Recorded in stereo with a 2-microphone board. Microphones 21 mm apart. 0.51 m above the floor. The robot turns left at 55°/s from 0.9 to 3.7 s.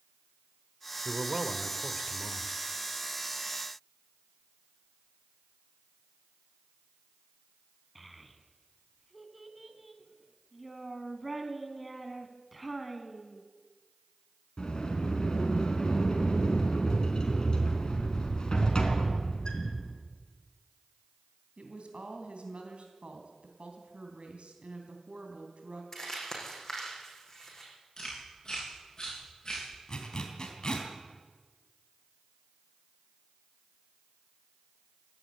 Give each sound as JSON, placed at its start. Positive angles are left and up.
{"t": 1.1, "sound": "a man speaking", "azimuth_deg": -35, "distance_m": 1.7}
{"t": 8.0, "sound": "a child speaking", "side_deg": 0, "distance_m": 2.5}
{"t": 14.6, "sound": "a sliding door", "side_deg": 40, "distance_m": 4.0}
{"t": 21.6, "sound": "a woman speaking", "side_deg": -75, "distance_m": 3.0}
{"t": 25.9, "sound": "crumpling", "side_deg": 20, "distance_m": 7.0}
{"t": 28.0, "sound": "chewing", "side_deg": 30, "distance_m": 9.0}
{"t": 29.9, "sound": "a zipper", "side_deg": 40, "distance_m": 3.5}